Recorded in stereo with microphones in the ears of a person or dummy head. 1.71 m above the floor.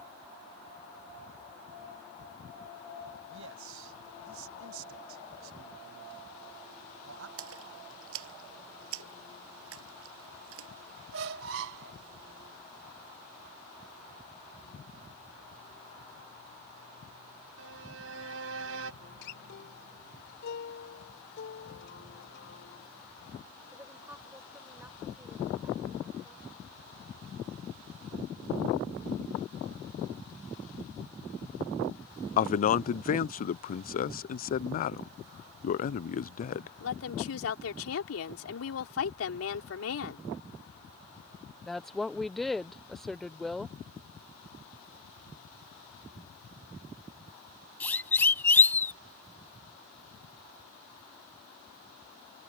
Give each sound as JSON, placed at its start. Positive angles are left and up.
{"t": 3.3, "sound": "a man speaking", "side_deg": -70}
{"t": 7.4, "sound": "a splash", "side_deg": -70}
{"t": 11.1, "sound": "a squeak", "side_deg": -65}
{"t": 17.6, "sound": "a violin", "side_deg": -75}
{"t": 19.0, "sound": "a guitar", "side_deg": 70}
{"t": 23.7, "sound": "a woman speaking", "side_deg": -10}
{"t": 32.4, "sound": "a man speaking", "side_deg": 40}
{"t": 36.8, "sound": "a woman speaking", "side_deg": 80}
{"t": 41.6, "sound": "a woman speaking", "side_deg": 5}
{"t": 47.8, "sound": "a siren", "side_deg": 10}